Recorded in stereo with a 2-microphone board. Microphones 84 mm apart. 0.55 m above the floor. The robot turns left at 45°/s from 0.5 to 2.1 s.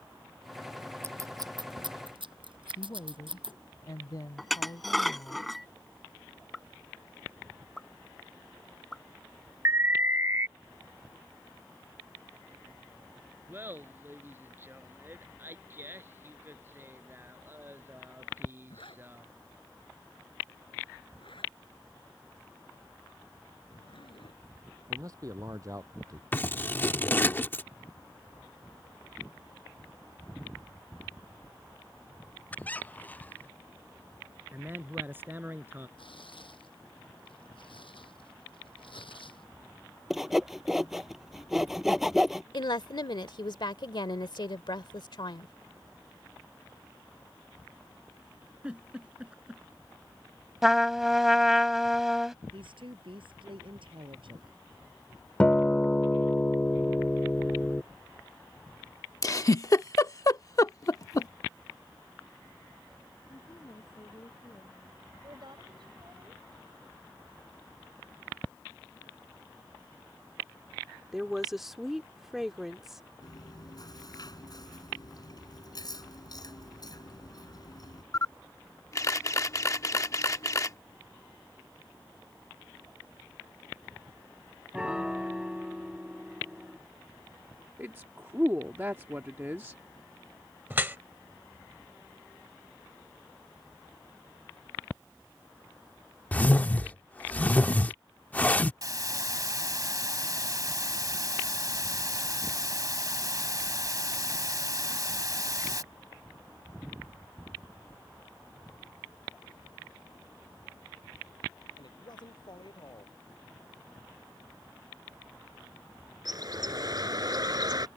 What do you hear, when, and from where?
1.0 s scissors: 30° right (ahead or behind); by 3.5 s 80° right
2.8 s a woman speaking: 45° left (ahead or behind)
4.4 s dishes clattering: centre (ahead or behind)
6.5 s a pop: 5° left (ahead or behind)
9.7 s an alarm: 25° right (ahead or behind)
13.5 s laughter: 25° right (ahead or behind)
18.7 s a zipper: 80° left
24.9 s a man speaking: 40° right (ahead or behind)
26.3 s scissors: 25° left (ahead or behind)
32.5 s a squeak: 20° left (ahead or behind)
34.5 s a man speaking: 25° right (ahead or behind)
36.0 s tearing paper: 85° left
40.1 s sawing: 5° right (ahead or behind)
42.5 s a woman speaking: 65° left (ahead or behind)
48.6 s a giggle: 15° right (ahead or behind)
50.6 s a trumpet: 5° right (ahead or behind)
52.5 s a woman speaking: 80° right
55.4 s a guitar: 15° left (ahead or behind)
59.2 s a giggle: 45° left (ahead or behind)
63.3 s a woman speaking: 35° left (ahead or behind)
65.2 s a woman speaking: 65° right (ahead or behind)
71.1 s a woman speaking: 5° right (ahead or behind)
73.2 s chewing: 50° left (ahead or behind)
78.1 s a camera shutter: 40° left (ahead or behind)
84.7 s a piano: 10° right (ahead or behind)
87.8 s a woman speaking: 25° right (ahead or behind)
90.7 s dripping: 25° right (ahead or behind)
96.3 s a whoosh: 20° left (ahead or behind)
98.8 s a hiss: 45° right (ahead or behind)
111.8 s a man speaking: 60° left (ahead or behind)
116.2 s a bird: 50° right (ahead or behind)